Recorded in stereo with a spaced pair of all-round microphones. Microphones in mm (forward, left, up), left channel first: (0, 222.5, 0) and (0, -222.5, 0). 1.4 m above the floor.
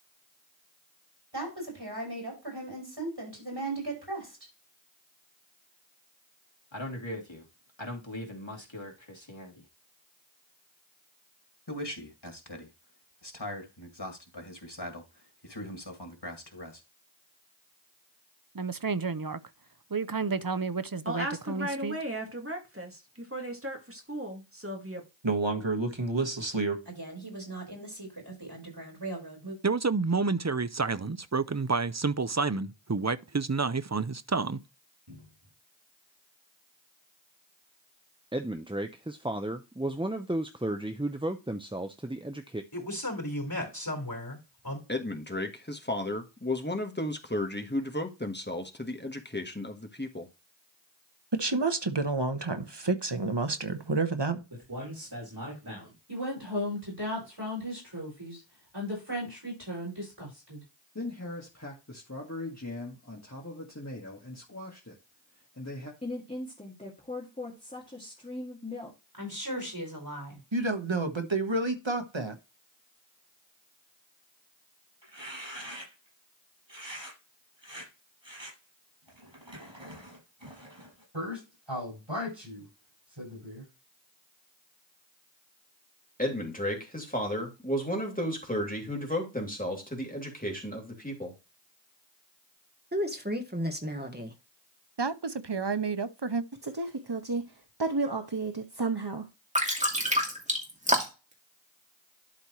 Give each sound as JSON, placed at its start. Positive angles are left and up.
{"t": 1.3, "sound": "a woman speaking", "side_deg": -65, "distance_m": 6.5}
{"t": 6.7, "sound": "a man speaking", "side_deg": 90, "distance_m": 2.5}
{"t": 11.7, "sound": "a man speaking", "side_deg": 65, "distance_m": 2.0}
{"t": 18.6, "sound": "a woman speaking", "side_deg": -50, "distance_m": 0.6}
{"t": 21.1, "sound": "a woman speaking", "side_deg": -30, "distance_m": 2.0}
{"t": 25.2, "sound": "a man speaking", "side_deg": -75, "distance_m": 1.6}
{"t": 26.9, "sound": "a woman speaking", "side_deg": -60, "distance_m": 4.5}
{"t": 29.6, "sound": "a man speaking", "side_deg": -40, "distance_m": 0.5}
{"t": 35.1, "sound": "a cupboard door", "side_deg": -60, "distance_m": 6.5}
{"t": 38.3, "sound": "a man speaking", "side_deg": -10, "distance_m": 0.6}
{"t": 42.7, "sound": "a man speaking", "side_deg": 50, "distance_m": 4.0}
{"t": 44.9, "sound": "a man speaking", "side_deg": 25, "distance_m": 1.3}
{"t": 51.3, "sound": "a woman speaking", "side_deg": -65, "distance_m": 1.0}
{"t": 54.5, "sound": "a man speaking", "side_deg": -55, "distance_m": 4.0}
{"t": 56.1, "sound": "a woman speaking", "side_deg": -65, "distance_m": 6.0}
{"t": 61.0, "sound": "a man speaking", "side_deg": 35, "distance_m": 1.9}
{"t": 66.0, "sound": "a woman speaking", "side_deg": 15, "distance_m": 2.0}
{"t": 69.1, "sound": "a woman speaking", "side_deg": -55, "distance_m": 4.5}
{"t": 70.5, "sound": "a man speaking", "side_deg": -85, "distance_m": 1.3}
{"t": 75.0, "sound": "tearing paper", "side_deg": -80, "distance_m": 6.0}
{"t": 81.1, "sound": "a man speaking", "side_deg": -85, "distance_m": 6.5}
{"t": 86.2, "sound": "a man speaking", "side_deg": 20, "distance_m": 3.0}
{"t": 92.9, "sound": "a woman speaking", "side_deg": -20, "distance_m": 1.6}
{"t": 95.0, "sound": "a woman speaking", "side_deg": -65, "distance_m": 0.7}
{"t": 96.5, "sound": "a woman speaking", "side_deg": -55, "distance_m": 0.9}
{"t": 99.5, "sound": "dripping", "side_deg": -15, "distance_m": 2.5}